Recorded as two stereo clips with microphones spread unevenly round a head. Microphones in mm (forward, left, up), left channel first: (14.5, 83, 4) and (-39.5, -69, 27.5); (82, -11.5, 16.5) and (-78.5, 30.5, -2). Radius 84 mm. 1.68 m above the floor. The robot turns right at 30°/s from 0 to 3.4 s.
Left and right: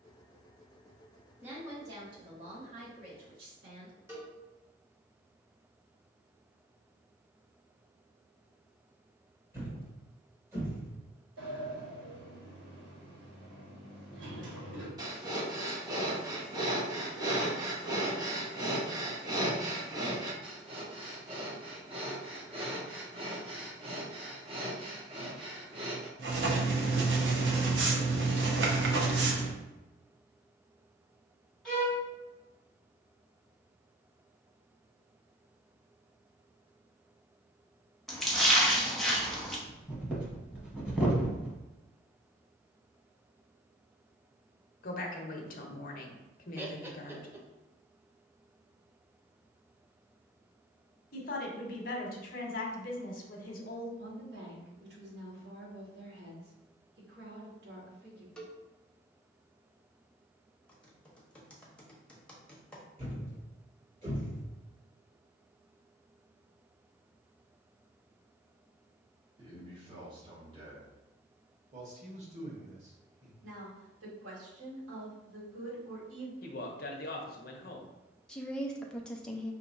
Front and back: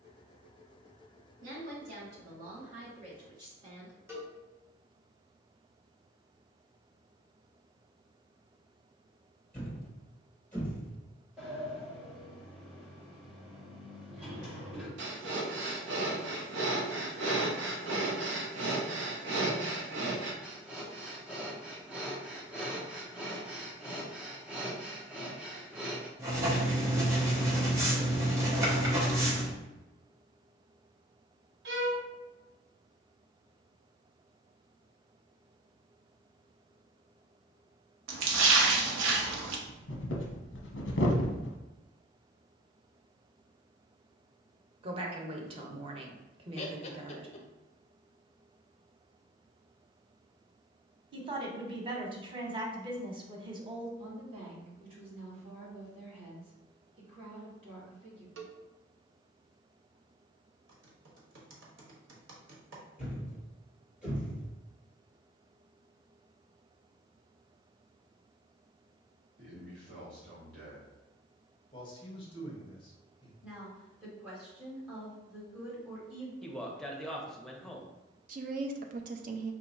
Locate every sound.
1.4 s a woman speaking: 175° left, 1.2 m; by 4.0 s 125° right, 1.2 m
4.1 s a cowbell: 125° right, 1.5 m
9.5 s a thud: 75° right, 1.5 m
11.4 s a sliding door: 110° right, 1.7 m
15.0 s breathing: 175° right, 0.8 m
20.4 s breathing: 105° right, 0.7 m
26.2 s writing: 120° right, 0.8 m
31.6 s a violin: 160° left, 1.2 m
38.1 s a splash: 160° left, 0.8 m
39.7 s breathing: 25° right, 0.7 m
44.8 s a woman speaking: 105° left, 0.8 m
46.6 s laughter: 45° right, 0.7 m
51.1 s a woman speaking: 105° left, 1.0 m
54.0 s a woman speaking: 135° right, 1.7 m
58.4 s a cowbell: 155° left, 0.6 m
60.7 s typing on a keyboard: 155° left, 1.1 m
63.0 s a thud: 110° right, 2 m
69.4 s a man speaking: 170° right, 1.8 m
71.7 s a man speaking: 70° right, 1.2 m
73.4 s a woman speaking: 110° right, 1.7 m
76.4 s a man speaking: 65° left, 0.7 m
78.3 s a woman speaking: 165° left, 0.5 m